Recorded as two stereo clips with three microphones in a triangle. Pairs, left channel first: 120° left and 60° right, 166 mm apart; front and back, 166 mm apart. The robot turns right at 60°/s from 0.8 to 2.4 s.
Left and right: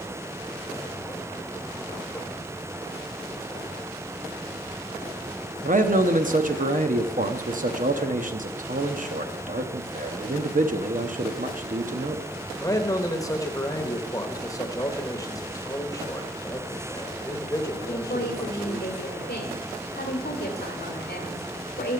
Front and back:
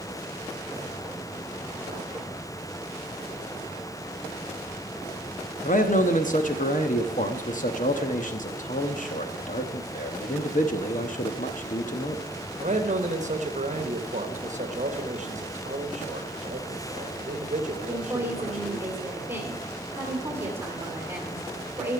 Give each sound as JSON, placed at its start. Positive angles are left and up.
{"t": 5.6, "sound": "a man speaking", "azimuth_deg": -30, "distance_m": 0.8}
{"t": 12.6, "sound": "a man speaking", "azimuth_deg": -175, "distance_m": 1.1}
{"t": 17.9, "sound": "a woman speaking", "azimuth_deg": 105, "distance_m": 2.0}